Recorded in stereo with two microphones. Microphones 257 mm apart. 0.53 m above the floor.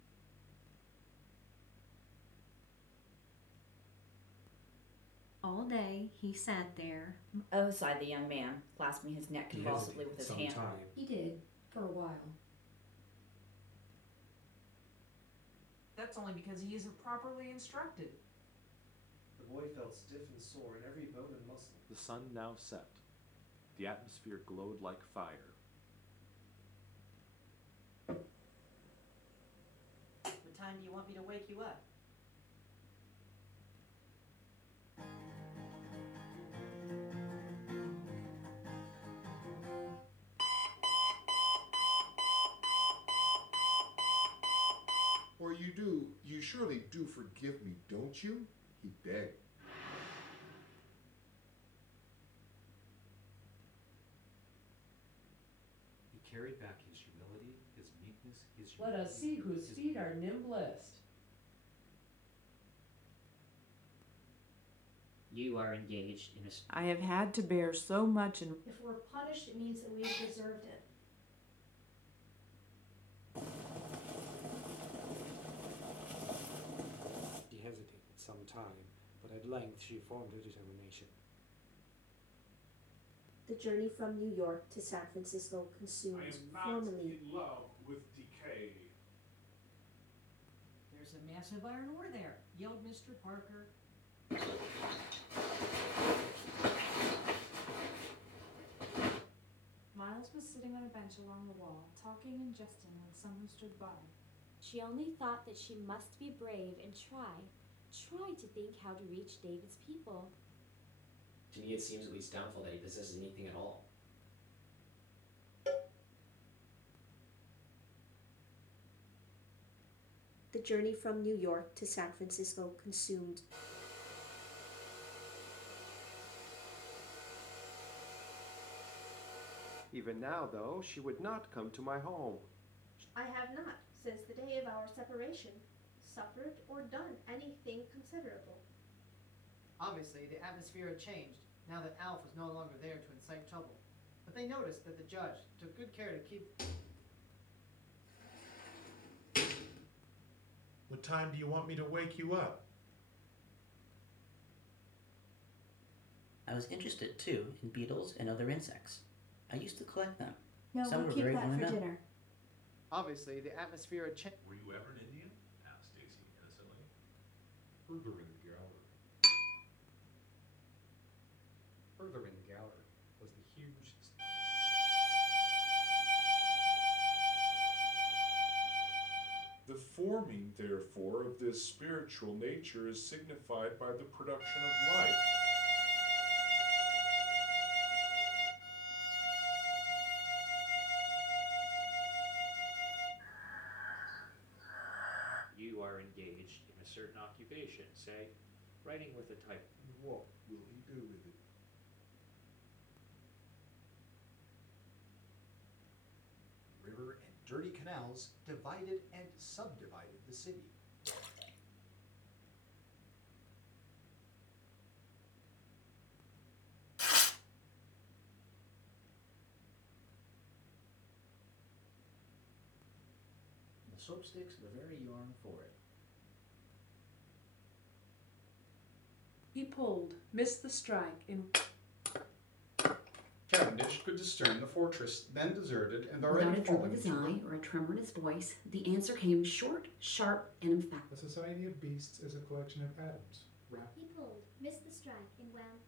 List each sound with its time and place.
5.4 s a woman speaking: 55° left (ahead or behind), 1.0 m
7.5 s a woman speaking: 30° right (ahead or behind), 1.5 m
9.5 s a man speaking: 50° right (ahead or behind), 1.8 m
11.0 s a woman speaking: 45° right (ahead or behind), 2.5 m
16.0 s a woman speaking: centre (ahead or behind), 5 m
19.4 s a man speaking: 15° right (ahead or behind), 3 m
21.9 s a man speaking: 5° right (ahead or behind), 0.6 m
28.1 s a crack: centre (ahead or behind), 5.5 m
30.4 s a man speaking: 10° right (ahead or behind), 3.5 m
35.0 s a guitar: 5° left (ahead or behind), 1.2 m
40.4 s an alarm clock: 25° right (ahead or behind), 1.3 m
45.4 s a man speaking: 60° right (ahead or behind), 2 m
49.6 s a whoosh: 50° right (ahead or behind), 2 m
56.1 s a man speaking: 10° right (ahead or behind), 3 m
58.8 s a woman speaking: 5° right (ahead or behind), 2.5 m
65.3 s a man speaking: centre (ahead or behind), 6 m
66.7 s a woman speaking: 5° right (ahead or behind), 0.7 m
68.7 s a woman speaking: 5° right (ahead or behind), 5.5 m
70.0 s a cat meowing: centre (ahead or behind), 1.4 m
73.3 s boiling: 5° right (ahead or behind), 1.4 m
77.5 s a man speaking: 20° right (ahead or behind), 1.1 m
83.5 s a woman speaking: 10° right (ahead or behind), 6 m
86.1 s a man speaking: 10° right (ahead or behind), 4.5 m
90.9 s a man speaking: centre (ahead or behind), 5.5 m
94.3 s a zipper: 10° right (ahead or behind), 6 m
99.9 s a woman speaking: 20° right (ahead or behind), 5.5 m
104.6 s a woman speaking: 20° right (ahead or behind), 1.4 m
111.5 s a man speaking: 25° right (ahead or behind), 4.5 m
115.7 s a cowbell: 25° right (ahead or behind), 1.9 m
120.5 s a woman speaking: 40° left (ahead or behind), 0.9 m
123.5 s a hair dryer: 25° right (ahead or behind), 5 m
129.9 s a man speaking: 5° right (ahead or behind), 0.9 m
133.2 s a woman speaking: 20° right (ahead or behind), 4.5 m
139.8 s a man speaking: 5° right (ahead or behind), 4 m
146.6 s a rattle: 35° left (ahead or behind), 0.7 m
150.9 s a man speaking: 50° right (ahead or behind), 1.8 m
156.5 s a man speaking: 35° left (ahead or behind), 1.1 m
160.7 s a woman speaking: 10° left (ahead or behind), 5.5 m
162.9 s a man speaking: 5° right (ahead or behind), 0.7 m
164.4 s a man speaking: 60° right (ahead or behind), 2.5 m
167.9 s a man speaking: 50° right (ahead or behind), 3 m
169.2 s a bell: 35° right (ahead or behind), 0.8 m
172.0 s a man speaking: 5° right (ahead or behind), 3 m
174.2 s a violin: 30° right (ahead or behind), 1.0 m
179.7 s a man speaking: 25° right (ahead or behind), 2 m
184.4 s a violin: centre (ahead or behind), 4.5 m
188.6 s a violin: 15° left (ahead or behind), 2 m
193.2 s breathing: centre (ahead or behind), 5.5 m
195.5 s a man speaking: 30° right (ahead or behind), 1.6 m
199.8 s a man speaking: 35° right (ahead or behind), 3 m
206.7 s a man speaking: 5° left (ahead or behind), 4 m
211.1 s a splash: 70° left (ahead or behind), 0.8 m
217.0 s tearing paper: 60° left (ahead or behind), 0.5 m
223.9 s a man speaking: 10° right (ahead or behind), 6 m
229.6 s a woman speaking: 40° left (ahead or behind), 1.2 m
231.5 s chopping: 35° left (ahead or behind), 0.9 m
233.5 s a man speaking: 40° right (ahead or behind), 3 m
236.3 s a woman speaking: 50° right (ahead or behind), 2.5 m
241.1 s a man speaking: 50° right (ahead or behind), 2 m
244.0 s a woman speaking: 25° right (ahead or behind), 6 m